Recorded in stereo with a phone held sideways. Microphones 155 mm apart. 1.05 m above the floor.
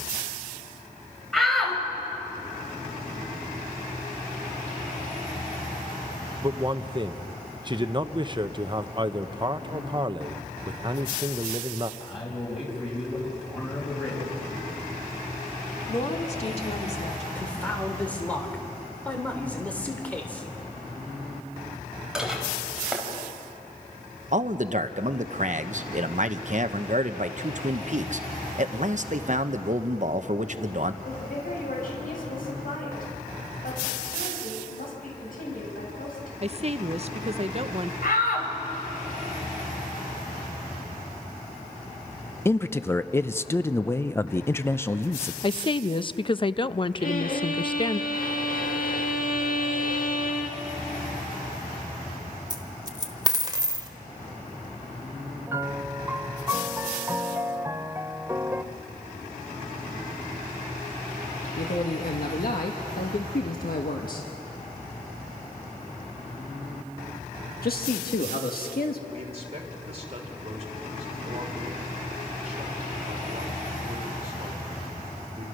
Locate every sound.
1.3 s a shout: centre (ahead or behind), 5.5 m
6.4 s a man speaking: 30° right (ahead or behind), 0.7 m
12.0 s a man speaking: 40° left (ahead or behind), 5.5 m
15.9 s a woman speaking: 45° left (ahead or behind), 2 m
17.4 s a man speaking: 10° left (ahead or behind), 3.5 m
22.1 s dishes clattering: 5° right (ahead or behind), 4 m
24.3 s a man speaking: 55° right (ahead or behind), 0.9 m
31.0 s a woman speaking: 65° left (ahead or behind), 7.5 m
36.4 s a woman speaking: 45° right (ahead or behind), 0.8 m
38.0 s a shout: 70° left (ahead or behind), 5 m
42.5 s a man speaking: 15° left (ahead or behind), 0.6 m
45.4 s a woman speaking: 35° left (ahead or behind), 0.6 m
47.0 s a violin: 65° left (ahead or behind), 1.8 m
52.5 s a dropped coin: 25° right (ahead or behind), 1.7 m
55.5 s a piano: 15° right (ahead or behind), 0.9 m
61.6 s a man speaking: 70° left (ahead or behind), 1.4 m
67.6 s a man speaking: 80° left, 1.4 m
69.1 s a man speaking: 45° right (ahead or behind), 3.5 m